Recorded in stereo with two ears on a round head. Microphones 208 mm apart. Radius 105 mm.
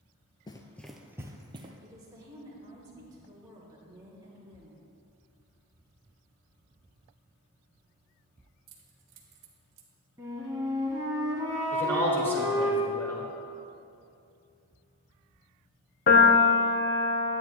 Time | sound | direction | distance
0.5 | running footsteps | 20° left (ahead or behind) | 0.6 m
1.8 | a woman speaking | 15° right (ahead or behind) | 2.0 m
8.7 | keys jangling | 55° right (ahead or behind) | 1.1 m
10.2 | a flute | 15° right (ahead or behind) | 1.5 m
11.7 | a man speaking | 10° left (ahead or behind) | 1.9 m
16.1 | a piano | 45° left (ahead or behind) | 0.8 m